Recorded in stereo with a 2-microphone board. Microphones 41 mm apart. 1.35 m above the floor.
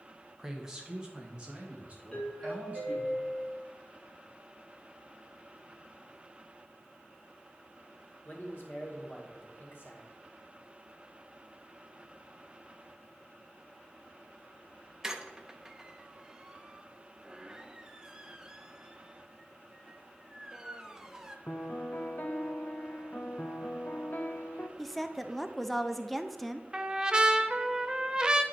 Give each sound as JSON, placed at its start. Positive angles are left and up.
{"t": 0.4, "sound": "a man speaking", "side_deg": -10, "distance_m": 1.2}
{"t": 2.1, "sound": "a doorbell", "side_deg": 20, "distance_m": 2.5}
{"t": 8.2, "sound": "a man speaking", "side_deg": 60, "distance_m": 1.9}
{"t": 15.0, "sound": "a squeak", "side_deg": -15, "distance_m": 0.7}
{"t": 21.5, "sound": "a piano", "side_deg": 50, "distance_m": 0.6}
{"t": 24.8, "sound": "a woman speaking", "side_deg": 5, "distance_m": 0.5}
{"t": 26.7, "sound": "a trumpet", "side_deg": -20, "distance_m": 0.5}